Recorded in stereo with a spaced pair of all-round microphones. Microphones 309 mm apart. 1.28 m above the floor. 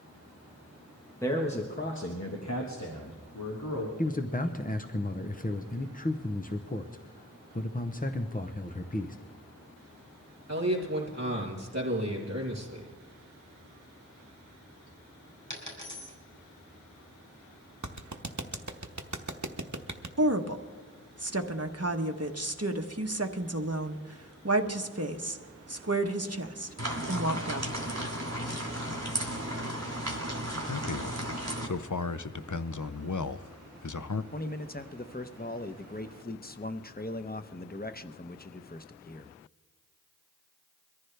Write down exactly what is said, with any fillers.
There was a crossing near the cab stand where a girl... He was about to ask her mother if there was any truth in these reports, but upon second thought held her peace. Elliot went on steadily and earnestly. Horrible. Stepan Arkadyevitch stood a few seconds alone, wiped his face, squared his chest, and walked out. So far as it depends on wealth, is a harm. Twenty minutes after the first volley, the great fleet swung trailing off in the direction from which it had first appeared.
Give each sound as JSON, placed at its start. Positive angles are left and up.
{"t": 1.2, "sound": "a man speaking", "side_deg": 10, "distance_m": 1.3}
{"t": 4.0, "sound": "a man speaking", "side_deg": 25, "distance_m": 0.8}
{"t": 10.5, "sound": "a man speaking", "side_deg": -55, "distance_m": 3.5}
{"t": 15.5, "sound": "a dropped coin", "side_deg": 40, "distance_m": 4.5}
{"t": 17.8, "sound": "a clap", "side_deg": -65, "distance_m": 1.0}
{"t": 20.2, "sound": "a woman speaking", "side_deg": -50, "distance_m": 1.1}
{"t": 26.8, "sound": "frying", "side_deg": -55, "distance_m": 2.5}
{"t": 30.7, "sound": "a man speaking", "side_deg": 70, "distance_m": 0.6}
{"t": 34.3, "sound": "a man speaking", "side_deg": 30, "distance_m": 0.7}